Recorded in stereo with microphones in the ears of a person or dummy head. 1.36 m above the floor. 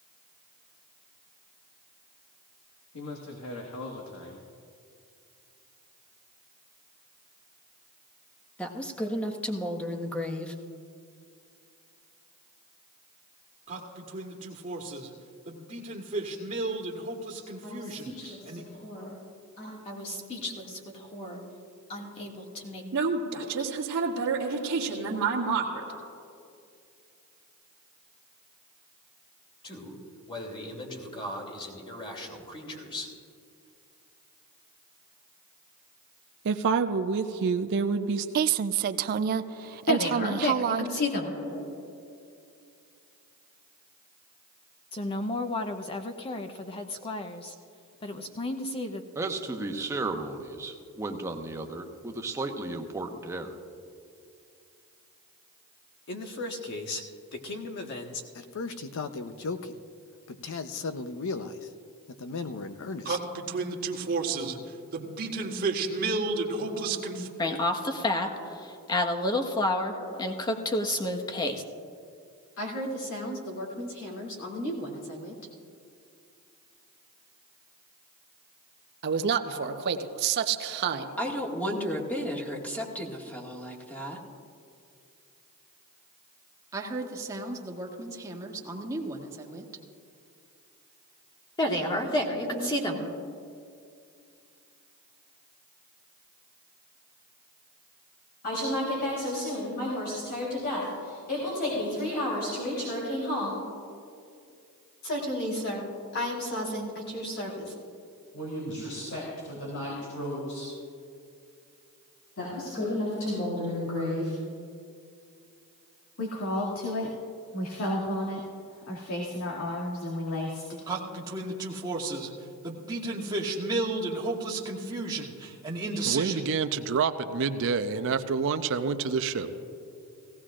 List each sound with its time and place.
2.9 s a man speaking: 75° left (ahead or behind), 1.6 m
8.6 s a woman speaking: 5° left (ahead or behind), 1.4 m
13.7 s a man speaking: 35° right (ahead or behind), 1.3 m
17.6 s a woman speaking: 45° left (ahead or behind), 5.5 m
19.9 s a woman speaking: 35° left (ahead or behind), 2 m
22.9 s a woman speaking: 80° right, 1.7 m
29.6 s a man speaking: 25° left (ahead or behind), 3 m
36.5 s a woman speaking: 65° right (ahead or behind), 0.5 m
38.4 s a woman speaking: 55° right (ahead or behind), 0.5 m
39.9 s a woman speaking: 55° left (ahead or behind), 2 m
44.9 s a woman speaking: 25° left (ahead or behind), 0.7 m
49.1 s a man speaking: 10° right (ahead or behind), 0.9 m
56.1 s a man speaking: 60° left (ahead or behind), 1.3 m
58.4 s a man speaking: 70° left (ahead or behind), 0.7 m
63.0 s a man speaking: 55° right (ahead or behind), 1.5 m
67.4 s a woman speaking: 25° left (ahead or behind), 1.3 m
72.6 s a woman speaking: 65° left (ahead or behind), 2.5 m
79.0 s a man speaking: 60° right (ahead or behind), 0.9 m
81.2 s a woman speaking: 10° left (ahead or behind), 1.9 m
86.7 s a woman speaking: 20° right (ahead or behind), 1.6 m
91.6 s a woman speaking: 25° left (ahead or behind), 1.6 m
98.4 s a woman speaking: 55° left (ahead or behind), 3.5 m
105.0 s a woman speaking: 60° left (ahead or behind), 4 m
108.3 s a woman speaking: 75° left (ahead or behind), 3.5 m
112.4 s a woman speaking: 80° left, 4.5 m
116.2 s a woman speaking: 75° left (ahead or behind), 2 m
120.9 s a man speaking: 20° right (ahead or behind), 1.0 m
126.0 s a man speaking: 70° right (ahead or behind), 0.7 m